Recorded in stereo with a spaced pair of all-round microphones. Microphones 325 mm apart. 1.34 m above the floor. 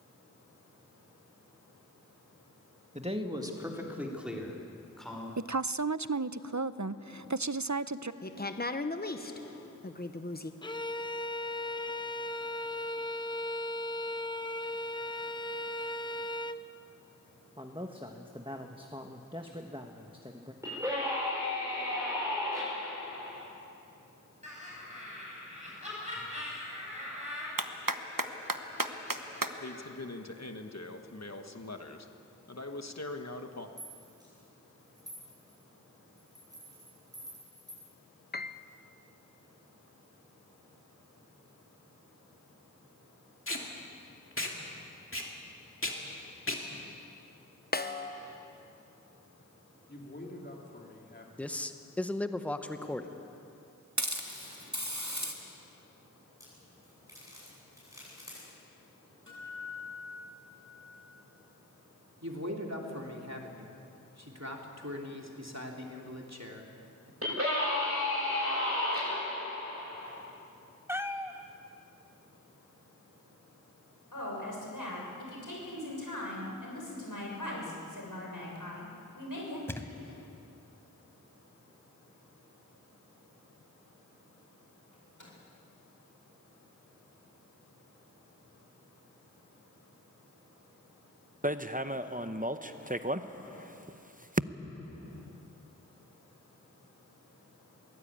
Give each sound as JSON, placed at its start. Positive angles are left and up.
{"t": 3.0, "sound": "a man speaking", "side_deg": -20, "distance_m": 1.6}
{"t": 5.4, "sound": "a woman speaking", "side_deg": -60, "distance_m": 0.6}
{"t": 8.2, "sound": "a woman speaking", "side_deg": 30, "distance_m": 0.9}
{"t": 10.6, "sound": "a violin", "side_deg": 15, "distance_m": 0.6}
{"t": 17.6, "sound": "a man speaking", "side_deg": -15, "distance_m": 1.1}
{"t": 20.6, "sound": "a scream", "side_deg": -10, "distance_m": 5.5}
{"t": 24.4, "sound": "laughter", "side_deg": -15, "distance_m": 9.0}
{"t": 27.6, "sound": "a clap", "side_deg": -85, "distance_m": 1.1}
{"t": 29.6, "sound": "a man speaking", "side_deg": 55, "distance_m": 1.4}
{"t": 33.8, "sound": "a rattle", "side_deg": -10, "distance_m": 9.5}
{"t": 38.3, "sound": "a piano", "side_deg": 30, "distance_m": 0.6}
{"t": 43.5, "sound": "tape being pulled", "side_deg": 40, "distance_m": 2.5}
{"t": 47.7, "sound": "a snare drum", "side_deg": 30, "distance_m": 1.0}
{"t": 49.9, "sound": "a man speaking", "side_deg": 30, "distance_m": 3.5}
{"t": 51.4, "sound": "a man speaking", "side_deg": 5, "distance_m": 0.8}
{"t": 54.0, "sound": "a hiss", "side_deg": -60, "distance_m": 1.9}
{"t": 56.4, "sound": "a crack", "side_deg": -10, "distance_m": 9.5}
{"t": 59.3, "sound": "a guitar", "side_deg": -45, "distance_m": 8.0}
{"t": 62.2, "sound": "a man speaking", "side_deg": -55, "distance_m": 3.0}
{"t": 67.2, "sound": "a scream", "side_deg": -45, "distance_m": 8.0}
{"t": 70.9, "sound": "a cat meowing", "side_deg": -10, "distance_m": 1.1}
{"t": 74.1, "sound": "a woman speaking", "side_deg": 75, "distance_m": 6.5}
{"t": 79.7, "sound": "a thud", "side_deg": 5, "distance_m": 1.4}
{"t": 84.9, "sound": "a microwave", "side_deg": 65, "distance_m": 4.5}
{"t": 91.4, "sound": "hammering", "side_deg": -25, "distance_m": 0.7}